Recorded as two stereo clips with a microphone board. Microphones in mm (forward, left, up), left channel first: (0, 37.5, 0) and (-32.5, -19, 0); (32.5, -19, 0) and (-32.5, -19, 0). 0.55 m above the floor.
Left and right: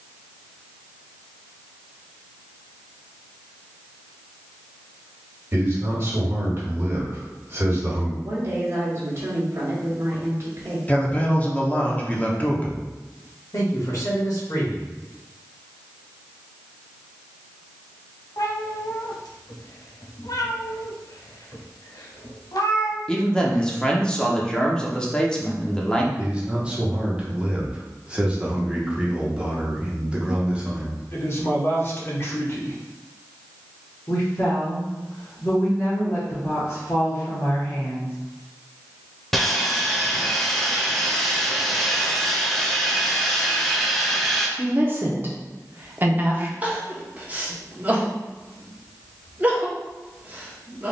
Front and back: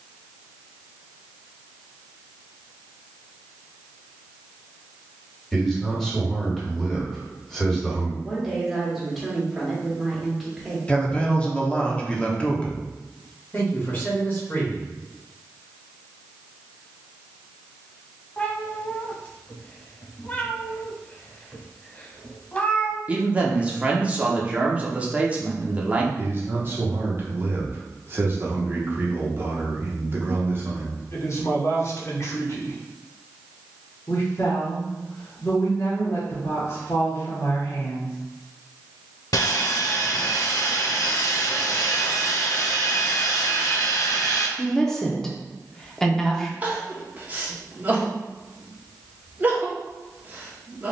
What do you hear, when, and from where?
5.5 s a man speaking: 85° right, 1.8 m
8.2 s a woman speaking: 90° right, 1.6 m
10.9 s a man speaking: 45° left, 0.7 m
13.5 s a man speaking: 60° left, 1.7 m
18.4 s a cat meowing: 65° left, 0.7 m
23.1 s a man speaking: 130° left, 0.8 m
26.2 s a man speaking: straight behind, 1.1 m
31.1 s a man speaking: 25° left, 1.0 m
34.1 s a woman speaking: 30° left, 1.3 m
39.3 s sawing: 25° right, 0.6 m
44.6 s a woman speaking: 80° right, 0.8 m
46.6 s crying: 155° right, 0.9 m